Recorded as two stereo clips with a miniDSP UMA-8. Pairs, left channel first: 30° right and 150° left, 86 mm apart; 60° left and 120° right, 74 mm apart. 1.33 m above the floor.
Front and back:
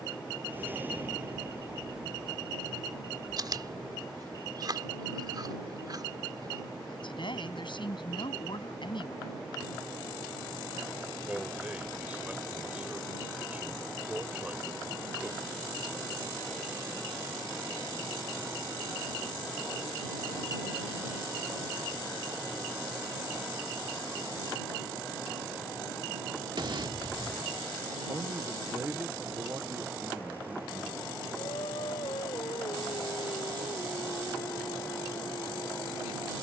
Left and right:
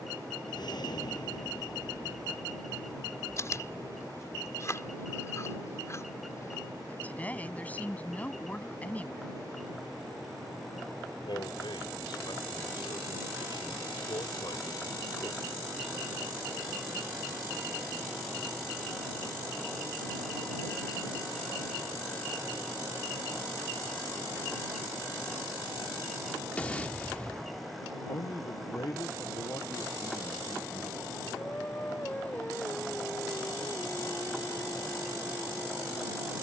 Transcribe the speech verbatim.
Today, there seemed no order anywhere. All day, four slices cooked. Only the bravest and the luckiest men eat meat.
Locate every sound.
0.5 s a whoosh: 80° left
3.4 s chewing: 110° left
6.9 s a woman speaking: 10° right
11.3 s a man speaking: 75° left
26.6 s an explosion: 130° left
28.1 s a man speaking: 95° left
31.4 s singing: 5° right